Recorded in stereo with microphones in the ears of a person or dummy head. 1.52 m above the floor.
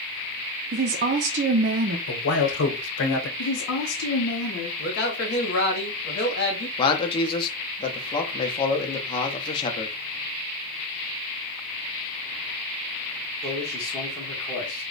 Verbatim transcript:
With his austere manner. A wild hope sprang up. With his austere manner. Look out for him, Robbie, or he'll add you. Grant, O Jesus, that the flock may follow in the path of the shepherd. Slowly she swung from her course.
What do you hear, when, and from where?
0.7 s a woman speaking: 40° right (ahead or behind), 0.5 m
2.1 s a man speaking: 70° left (ahead or behind), 1.2 m
3.4 s a woman speaking: 80° left, 0.8 m
4.8 s a man speaking: 50° left (ahead or behind), 0.9 m
6.8 s a man speaking: 30° left (ahead or behind), 0.6 m
13.4 s a man speaking: 20° left (ahead or behind), 1.2 m